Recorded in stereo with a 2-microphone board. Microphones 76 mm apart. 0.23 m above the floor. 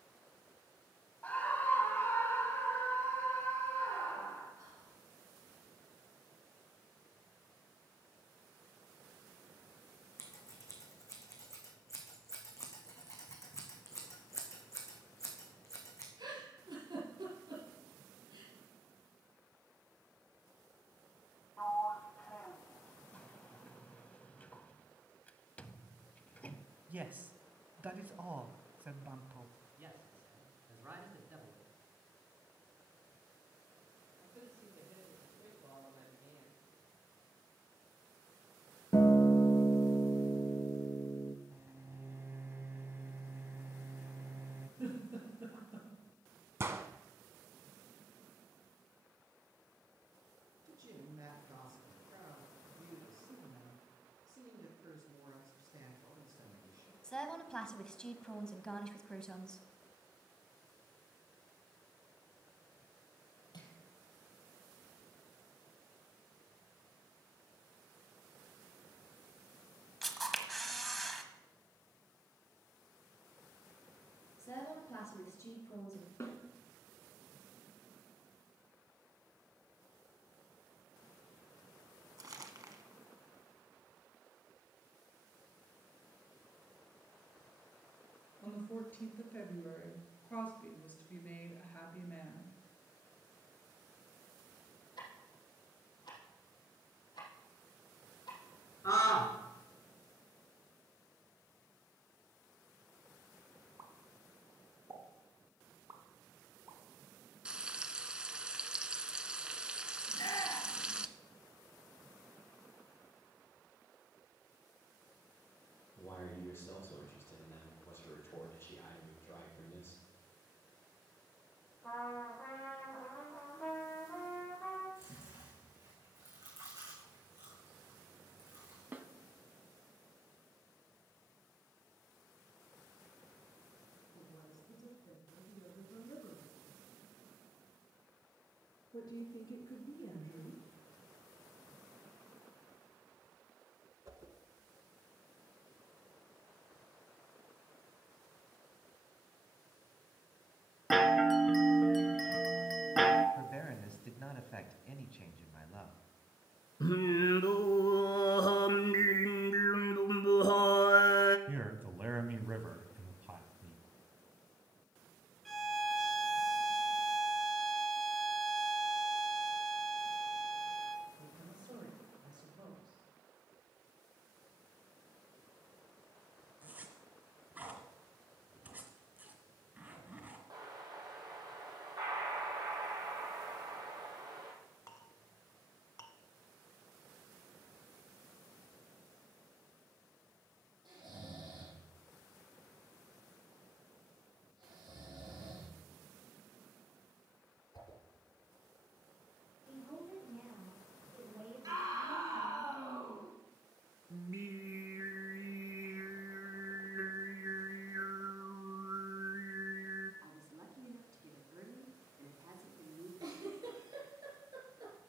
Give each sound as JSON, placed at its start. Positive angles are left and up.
{"t": 1.2, "sound": "a scream", "side_deg": 20, "distance_m": 1.5}
{"t": 4.6, "sound": "whispering", "side_deg": -55, "distance_m": 8.0}
{"t": 10.2, "sound": "scissors", "side_deg": 40, "distance_m": 3.0}
{"t": 16.2, "sound": "a giggle", "side_deg": -65, "distance_m": 5.0}
{"t": 21.6, "sound": "a sliding door", "side_deg": 20, "distance_m": 0.5}
{"t": 26.9, "sound": "a man speaking", "side_deg": -25, "distance_m": 1.0}
{"t": 29.8, "sound": "a man speaking", "side_deg": -35, "distance_m": 2.0}
{"t": 34.2, "sound": "a man speaking", "side_deg": -35, "distance_m": 6.0}
{"t": 38.9, "sound": "a guitar", "side_deg": 50, "distance_m": 1.2}
{"t": 41.5, "sound": "a microwave", "side_deg": -35, "distance_m": 1.0}
{"t": 44.8, "sound": "a giggle", "side_deg": -35, "distance_m": 6.0}
{"t": 46.6, "sound": "a gunshot", "side_deg": -35, "distance_m": 1.0}
{"t": 50.6, "sound": "a man speaking", "side_deg": -55, "distance_m": 4.0}
{"t": 57.0, "sound": "a woman speaking", "side_deg": 10, "distance_m": 1.2}
{"t": 63.5, "sound": "crushing", "side_deg": 75, "distance_m": 4.0}
{"t": 70.0, "sound": "a camera shutter", "side_deg": 5, "distance_m": 1.4}
{"t": 74.4, "sound": "a woman speaking", "side_deg": 40, "distance_m": 4.0}
{"t": 76.2, "sound": "a snare drum", "side_deg": 40, "distance_m": 2.5}
{"t": 82.2, "sound": "crumpling", "side_deg": -55, "distance_m": 1.1}
{"t": 88.4, "sound": "a woman speaking", "side_deg": 20, "distance_m": 3.5}
{"t": 95.0, "sound": "ticking", "side_deg": 65, "distance_m": 4.0}
{"t": 98.8, "sound": "a scream", "side_deg": 45, "distance_m": 2.5}
{"t": 103.8, "sound": "a pop", "side_deg": -50, "distance_m": 1.9}
{"t": 107.5, "sound": "frying", "side_deg": -10, "distance_m": 0.6}
{"t": 110.1, "sound": "a shout", "side_deg": 65, "distance_m": 4.0}
{"t": 116.0, "sound": "a man speaking", "side_deg": 30, "distance_m": 6.0}
{"t": 121.8, "sound": "a trumpet", "side_deg": 10, "distance_m": 4.0}
{"t": 125.0, "sound": "chewing", "side_deg": -55, "distance_m": 8.0}
{"t": 128.9, "sound": "a snare drum", "side_deg": -25, "distance_m": 0.8}
{"t": 134.2, "sound": "a woman speaking", "side_deg": 60, "distance_m": 4.0}
{"t": 138.9, "sound": "a woman speaking", "side_deg": 65, "distance_m": 4.0}
{"t": 144.1, "sound": "a whoosh", "side_deg": -50, "distance_m": 1.2}
{"t": 150.9, "sound": "a chime", "side_deg": 0, "distance_m": 0.6}
{"t": 153.3, "sound": "a man speaking", "side_deg": 15, "distance_m": 1.1}
{"t": 156.8, "sound": "singing", "side_deg": 65, "distance_m": 0.6}
{"t": 161.5, "sound": "a man speaking", "side_deg": -25, "distance_m": 1.1}
{"t": 165.4, "sound": "a violin", "side_deg": 0, "distance_m": 0.8}
{"t": 171.2, "sound": "a woman speaking", "side_deg": -75, "distance_m": 5.5}
{"t": 176.6, "sound": "a zipper", "side_deg": -25, "distance_m": 1.9}
{"t": 180.5, "sound": "an explosion", "side_deg": -65, "distance_m": 3.0}
{"t": 184.9, "sound": "a clink", "side_deg": 50, "distance_m": 1.1}
{"t": 190.8, "sound": "snoring", "side_deg": -80, "distance_m": 5.0}
{"t": 197.7, "sound": "a whoosh", "side_deg": 65, "distance_m": 3.5}
{"t": 199.7, "sound": "a woman speaking", "side_deg": -20, "distance_m": 4.5}
{"t": 201.6, "sound": "a scream", "side_deg": -60, "distance_m": 3.5}
{"t": 204.1, "sound": "singing", "side_deg": -40, "distance_m": 1.1}
{"t": 210.2, "sound": "a woman speaking", "side_deg": -50, "distance_m": 2.5}
{"t": 213.2, "sound": "a giggle", "side_deg": -60, "distance_m": 4.0}